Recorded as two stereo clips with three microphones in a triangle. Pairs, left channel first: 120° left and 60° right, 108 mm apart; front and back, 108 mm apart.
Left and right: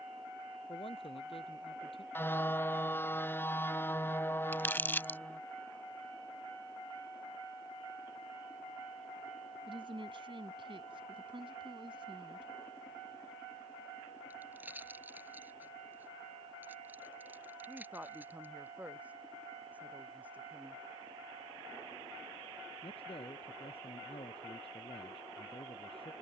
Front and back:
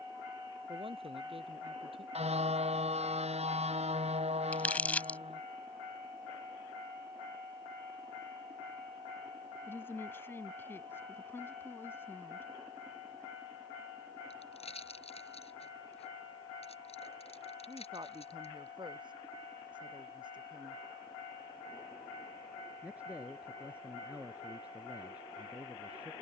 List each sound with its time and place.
0.7 s a man speaking: 150° left
2.1 s a car horn: 170° right
4.5 s crumpling: 65° left
9.7 s a woman speaking: 65° right
14.3 s a pop: 10° left
17.7 s a woman speaking: 135° right
22.8 s a man speaking: 105° left